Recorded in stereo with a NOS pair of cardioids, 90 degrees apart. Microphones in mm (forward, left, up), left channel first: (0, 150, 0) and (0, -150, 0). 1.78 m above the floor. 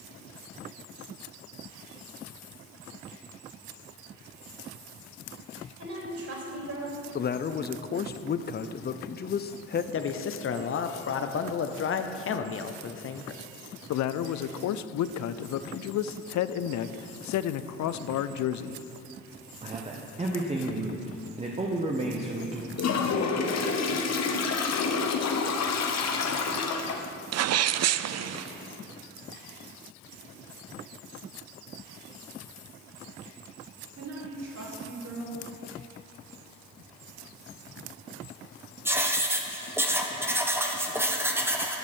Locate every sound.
5.8 s a woman speaking: 50° right, 4.5 m
7.2 s a man speaking: 35° left, 0.5 m
9.9 s a man speaking: 45° left, 0.7 m
13.9 s a man speaking: 65° left, 0.5 m
19.6 s a man speaking: 20° right, 1.1 m
22.8 s a toilet flushing: 55° left, 1.1 m
27.3 s a sneeze: 55° right, 0.5 m
34.0 s a woman speaking: 55° right, 4.5 m
38.9 s writing: 10° right, 1.2 m